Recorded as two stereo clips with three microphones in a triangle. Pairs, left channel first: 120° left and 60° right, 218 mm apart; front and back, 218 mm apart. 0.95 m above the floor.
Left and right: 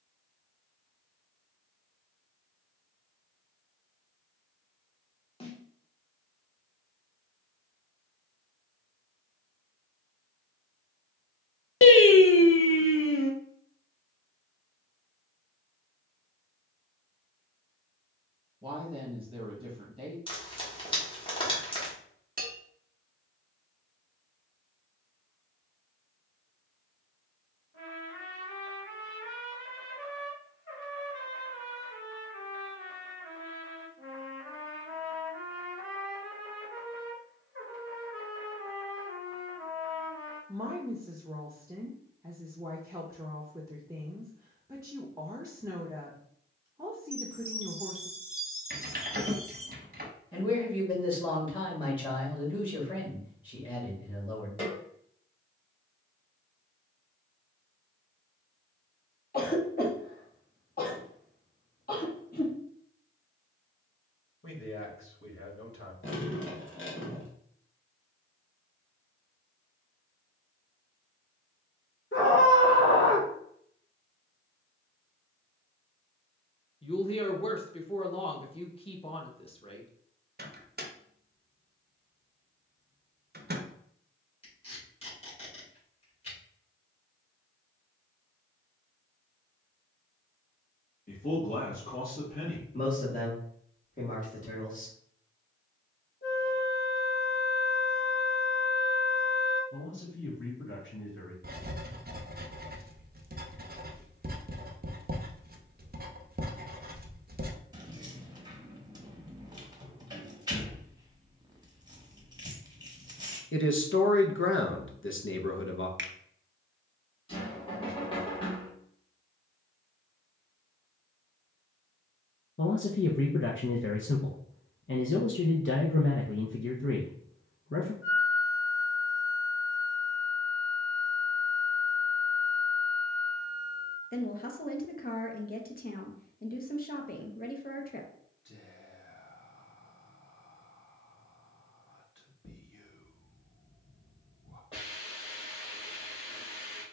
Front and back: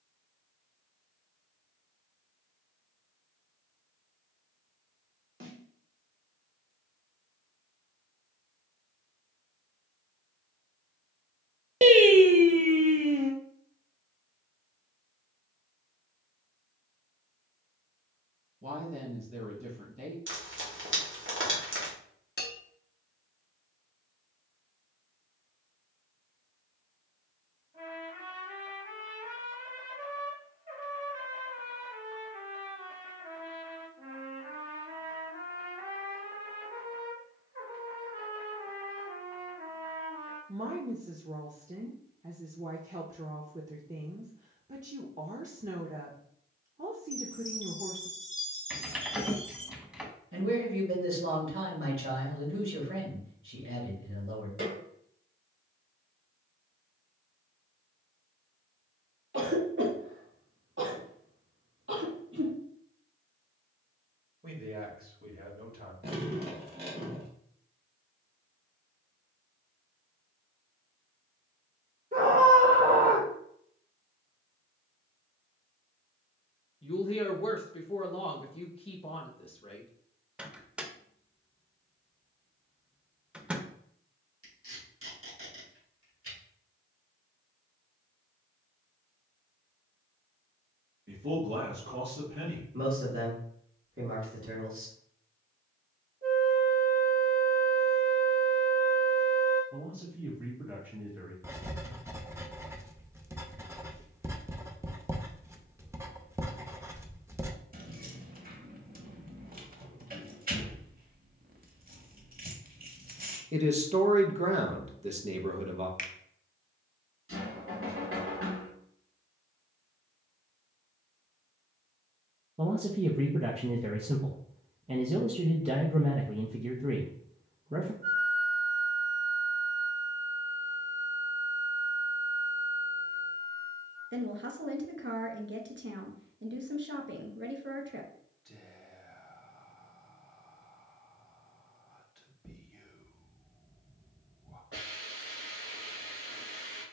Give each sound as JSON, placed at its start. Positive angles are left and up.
{"t": 5.4, "sound": "a snare drum", "azimuth_deg": 180, "distance_m": 1.5}
{"t": 11.8, "sound": "singing", "azimuth_deg": 130, "distance_m": 0.6}
{"t": 18.6, "sound": "a woman speaking", "azimuth_deg": -140, "distance_m": 1.2}
{"t": 20.3, "sound": "frying", "azimuth_deg": 180, "distance_m": 1.2}
{"t": 22.4, "sound": "a bell", "azimuth_deg": -25, "distance_m": 0.5}
{"t": 27.7, "sound": "a trumpet", "azimuth_deg": 135, "distance_m": 1.4}
{"t": 34.0, "sound": "a trumpet", "azimuth_deg": 145, "distance_m": 1.5}
{"t": 40.5, "sound": "a woman speaking", "azimuth_deg": -130, "distance_m": 0.6}
{"t": 47.1, "sound": "a chime", "azimuth_deg": -60, "distance_m": 0.7}
{"t": 48.7, "sound": "typing on a keyboard", "azimuth_deg": -95, "distance_m": 0.9}
{"t": 50.3, "sound": "a man speaking", "azimuth_deg": -175, "distance_m": 2.0}
{"t": 54.6, "sound": "a snare drum", "azimuth_deg": -175, "distance_m": 2.5}
{"t": 59.3, "sound": "a cough", "azimuth_deg": 160, "distance_m": 1.7}
{"t": 64.4, "sound": "a man speaking", "azimuth_deg": 135, "distance_m": 1.8}
{"t": 66.0, "sound": "dripping", "azimuth_deg": 140, "distance_m": 1.4}
{"t": 72.1, "sound": "a scream", "azimuth_deg": 135, "distance_m": 1.8}
{"t": 76.8, "sound": "a woman speaking", "azimuth_deg": 60, "distance_m": 0.9}
{"t": 80.4, "sound": "a microwave", "azimuth_deg": -95, "distance_m": 0.6}
{"t": 84.4, "sound": "tape being pulled", "azimuth_deg": 180, "distance_m": 2.0}
{"t": 91.1, "sound": "a man speaking", "azimuth_deg": 160, "distance_m": 1.3}
{"t": 92.7, "sound": "a man speaking", "azimuth_deg": 170, "distance_m": 1.7}
{"t": 96.2, "sound": "a flute", "azimuth_deg": 145, "distance_m": 1.1}
{"t": 99.7, "sound": "a man speaking", "azimuth_deg": 105, "distance_m": 1.5}
{"t": 101.4, "sound": "writing", "azimuth_deg": -100, "distance_m": 0.5}
{"t": 107.7, "sound": "keys jangling", "azimuth_deg": -130, "distance_m": 0.8}
{"t": 113.5, "sound": "a man speaking", "azimuth_deg": 125, "distance_m": 0.8}
{"t": 116.0, "sound": "a finger snap", "azimuth_deg": -50, "distance_m": 0.6}
{"t": 117.3, "sound": "knocking", "azimuth_deg": -175, "distance_m": 1.4}
{"t": 122.6, "sound": "a man speaking", "azimuth_deg": 125, "distance_m": 0.6}
{"t": 128.0, "sound": "a flute", "azimuth_deg": 140, "distance_m": 1.9}
{"t": 134.1, "sound": "a woman speaking", "azimuth_deg": 160, "distance_m": 0.8}
{"t": 138.4, "sound": "whispering", "azimuth_deg": 90, "distance_m": 1.3}
{"t": 144.7, "sound": "a hiss", "azimuth_deg": 180, "distance_m": 2.5}